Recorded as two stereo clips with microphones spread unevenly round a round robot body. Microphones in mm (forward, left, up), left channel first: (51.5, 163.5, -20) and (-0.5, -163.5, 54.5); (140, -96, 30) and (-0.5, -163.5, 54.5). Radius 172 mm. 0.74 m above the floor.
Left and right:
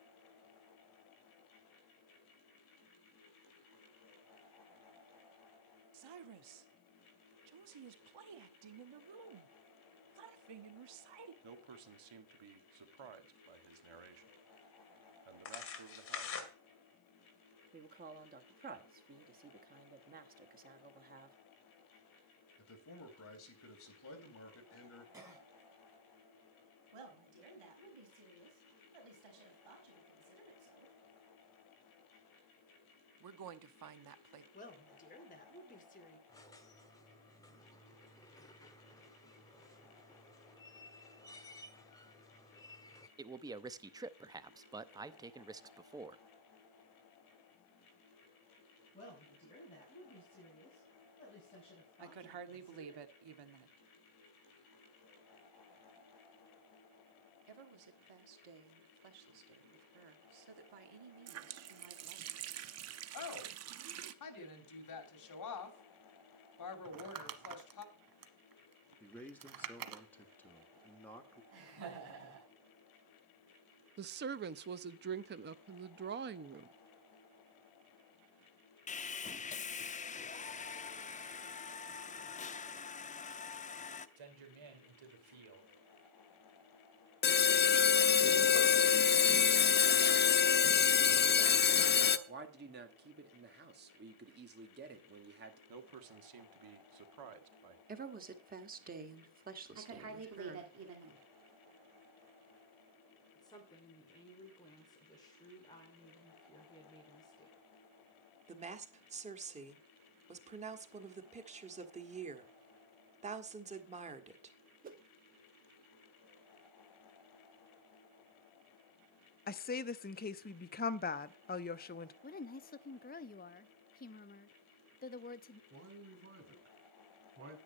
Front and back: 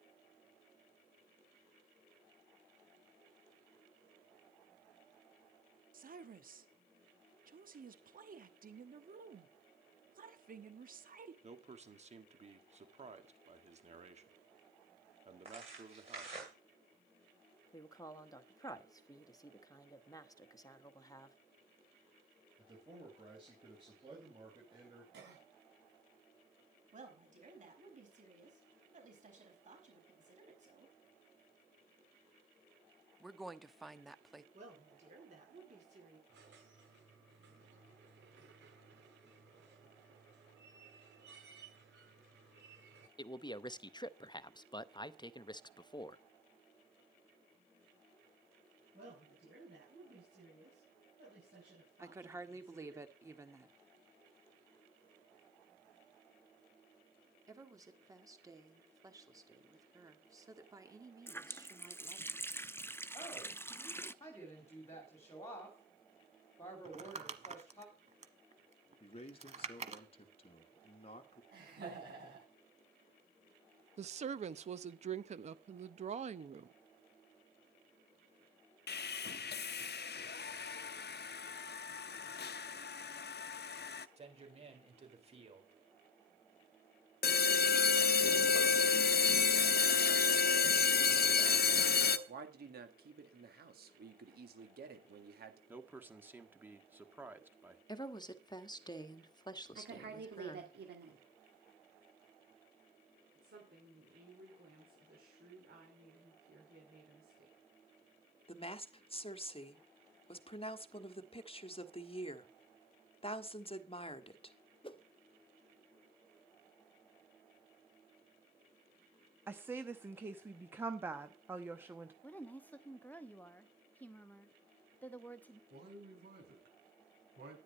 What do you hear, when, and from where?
5.9 s a woman speaking: 120° right, 1.1 m
11.4 s a man speaking: 105° right, 1.9 m
15.4 s tearing paper: 135° left, 1.9 m
17.7 s a woman speaking: 30° right, 1.4 m
22.6 s a man speaking: 130° left, 3.5 m
25.1 s a cough: straight behind, 5.5 m
26.9 s a woman speaking: 115° right, 4.5 m
33.2 s a woman speaking: 60° right, 1.1 m
34.5 s a woman speaking: 145° left, 2.5 m
36.3 s a squeak: 160° left, 0.9 m
43.2 s a man speaking: 10° right, 0.7 m
48.9 s a woman speaking: 155° left, 5 m
52.0 s a woman speaking: 80° right, 1.7 m
57.5 s a woman speaking: 80° right, 2 m
61.3 s a running tap: 50° right, 0.8 m
63.1 s a woman speaking: 95° left, 2.5 m
66.8 s crumpling: 115° right, 1.4 m
69.0 s a man speaking: 10° left, 1.2 m
71.5 s laughter: 150° right, 5 m
74.0 s a woman speaking: 155° right, 0.6 m
78.9 s sawing: 10° left, 0.6 m
84.2 s a man speaking: 105° right, 4 m
87.2 s an alarm: 25° left, 0.9 m
92.3 s a man speaking: 165° right, 1.8 m
95.7 s a man speaking: 75° right, 1.9 m
97.9 s a woman speaking: 30° right, 1.7 m
99.8 s a woman speaking: 150° right, 1.9 m
103.3 s a woman speaking: 155° left, 2 m
108.5 s a woman speaking: 25° right, 1.5 m
114.8 s a whoosh: 30° right, 0.8 m
119.5 s a woman speaking: 120° left, 0.6 m
122.2 s a woman speaking: 85° left, 0.6 m
125.7 s a man speaking: 155° right, 6.5 m